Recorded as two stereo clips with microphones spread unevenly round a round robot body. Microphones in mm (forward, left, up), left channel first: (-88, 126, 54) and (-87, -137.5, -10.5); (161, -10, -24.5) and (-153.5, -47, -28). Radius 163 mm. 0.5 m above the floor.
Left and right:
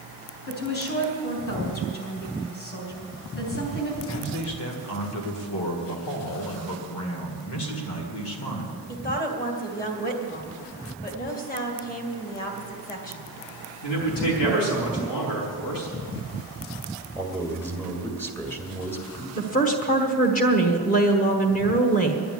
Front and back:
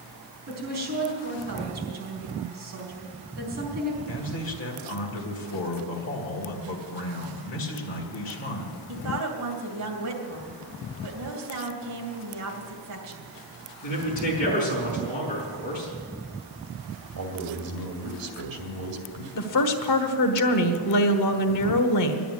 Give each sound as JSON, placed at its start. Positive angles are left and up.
{"t": 0.5, "sound": "a woman speaking", "azimuth_deg": 125, "distance_m": 4.0}
{"t": 4.1, "sound": "a man speaking", "azimuth_deg": 55, "distance_m": 2.5}
{"t": 8.9, "sound": "a woman speaking", "azimuth_deg": 150, "distance_m": 3.0}
{"t": 13.8, "sound": "a man speaking", "azimuth_deg": 70, "distance_m": 5.0}
{"t": 17.1, "sound": "a man speaking", "azimuth_deg": 180, "distance_m": 2.5}
{"t": 19.4, "sound": "a woman speaking", "azimuth_deg": 25, "distance_m": 1.3}